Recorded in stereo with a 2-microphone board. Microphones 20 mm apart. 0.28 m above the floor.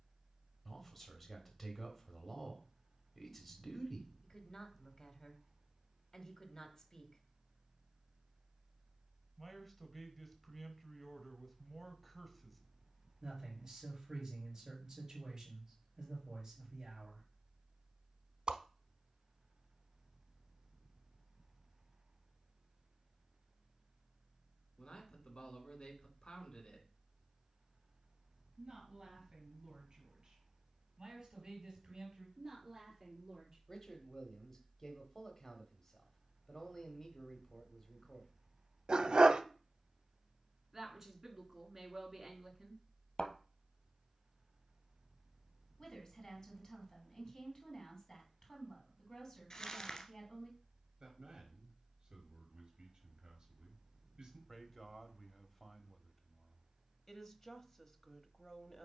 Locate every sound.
0.7 s a man speaking: 10° left (ahead or behind), 1.6 m
4.2 s a woman speaking: 35° left (ahead or behind), 1.5 m
9.4 s a man speaking: 5° left (ahead or behind), 1.3 m
13.2 s a man speaking: 35° right (ahead or behind), 4 m
18.5 s a whoosh: 60° right (ahead or behind), 0.7 m
24.8 s a man speaking: 65° left (ahead or behind), 3 m
28.6 s a woman speaking: 50° right (ahead or behind), 4.5 m
31.0 s a man speaking: 30° right (ahead or behind), 5 m
32.4 s a woman speaking: 25° right (ahead or behind), 3.5 m
33.7 s a man speaking: 25° left (ahead or behind), 1.1 m
38.9 s a dog barking: 55° right (ahead or behind), 0.6 m
40.7 s a woman speaking: 15° right (ahead or behind), 2.5 m
43.2 s a thud: 40° left (ahead or behind), 1.2 m
45.8 s a woman speaking: 30° left (ahead or behind), 2.5 m
49.5 s crumpling: 35° left (ahead or behind), 1.6 m
51.0 s a man speaking: 40° right (ahead or behind), 4.5 m
54.5 s a man speaking: 15° left (ahead or behind), 1.1 m
57.1 s a woman speaking: 20° left (ahead or behind), 1.0 m